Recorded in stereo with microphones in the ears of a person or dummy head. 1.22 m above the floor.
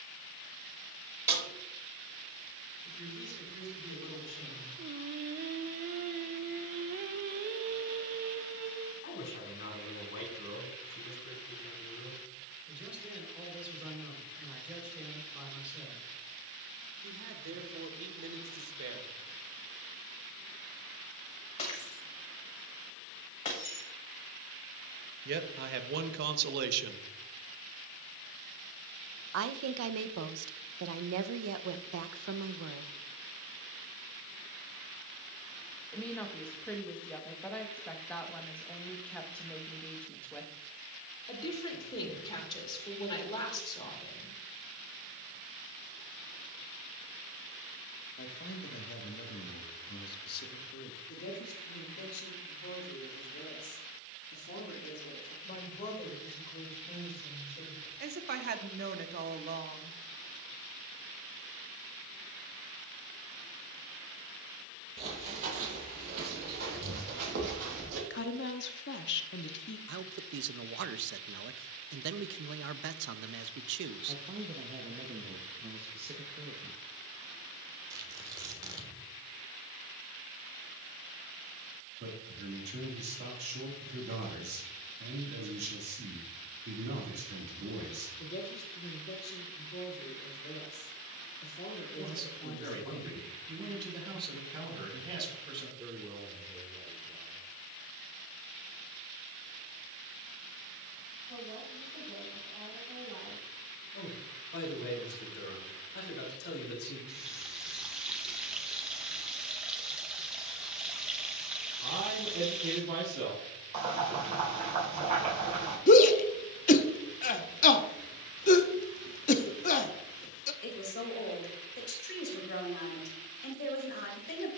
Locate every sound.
1.3 s a snare drum: 15° right (ahead or behind), 3.5 m
2.8 s a man speaking: 65° left (ahead or behind), 5 m
4.8 s singing: 40° right (ahead or behind), 0.5 m
9.0 s a man speaking: 70° left (ahead or behind), 4.5 m
12.7 s a man speaking: 5° right (ahead or behind), 3.5 m
17.0 s a man speaking: 70° right (ahead or behind), 1.7 m
21.6 s breaking glass: 35° left (ahead or behind), 1.9 m
25.2 s a man speaking: 60° right (ahead or behind), 0.8 m
29.3 s a woman speaking: 80° right, 0.6 m
35.9 s a woman speaking: 5° left (ahead or behind), 1.1 m
41.3 s a woman speaking: 25° left (ahead or behind), 2.5 m
48.2 s a man speaking: 55° left (ahead or behind), 1.3 m
51.1 s a woman speaking: 70° left (ahead or behind), 1.9 m
55.4 s a woman speaking: 45° left (ahead or behind), 2.5 m
58.0 s a woman speaking: 50° right (ahead or behind), 1.0 m
65.0 s running footsteps: 30° right (ahead or behind), 2 m; by 68.0 s 65° right (ahead or behind), 3.5 m
68.1 s a woman speaking: 55° left (ahead or behind), 0.8 m
69.9 s a man speaking: 60° right (ahead or behind), 0.5 m
74.1 s a man speaking: 35° right (ahead or behind), 0.8 m
77.9 s tearing paper: 20° right (ahead or behind), 1.5 m
82.0 s a man speaking: 60° right (ahead or behind), 1.9 m
88.2 s a woman speaking: 55° left (ahead or behind), 2 m
92.0 s a man speaking: 25° right (ahead or behind), 4.5 m
95.8 s a man speaking: 15° right (ahead or behind), 1.5 m
101.3 s a woman speaking: 35° right (ahead or behind), 4 m
103.9 s a man speaking: 60° left (ahead or behind), 3 m
107.1 s a running tap: 5° right (ahead or behind), 0.9 m
111.8 s a man speaking: 80° right, 2 m
113.7 s boiling: 35° right (ahead or behind), 4 m
115.9 s a shout: 40° left (ahead or behind), 0.6 m
120.6 s a woman speaking: 55° left (ahead or behind), 2.5 m